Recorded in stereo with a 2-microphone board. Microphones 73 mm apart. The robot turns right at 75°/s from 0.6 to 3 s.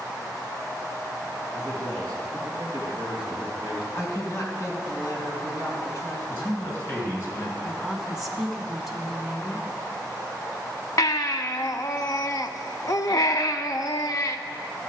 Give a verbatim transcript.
As it was, he defended the orders of the phrase, I could not get the ladder without the trapdoor. Who was Hades in it? You often speak of him to me, maybe.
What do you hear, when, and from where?
1.5 s a man speaking: 120° right, 3.5 m; by 3.9 s 10° right, 3.5 m
4.0 s a woman speaking: 35° left (ahead or behind), 2.5 m
6.3 s a man speaking: 30° left (ahead or behind), 4 m
7.6 s a woman speaking: 5° right (ahead or behind), 1.7 m
11.0 s a baby crying: 60° left (ahead or behind), 0.5 m